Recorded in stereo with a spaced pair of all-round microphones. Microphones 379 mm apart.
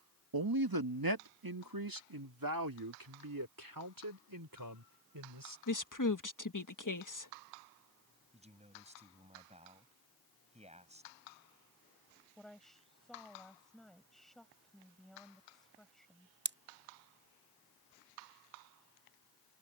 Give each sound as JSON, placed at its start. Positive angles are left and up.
{"t": 0.3, "sound": "a man speaking", "side_deg": -70}
{"t": 5.7, "sound": "a woman speaking", "side_deg": 55}
{"t": 8.3, "sound": "a man speaking", "side_deg": -15}
{"t": 12.4, "sound": "a woman speaking", "side_deg": 0}
{"t": 16.4, "sound": "a pop", "side_deg": -30}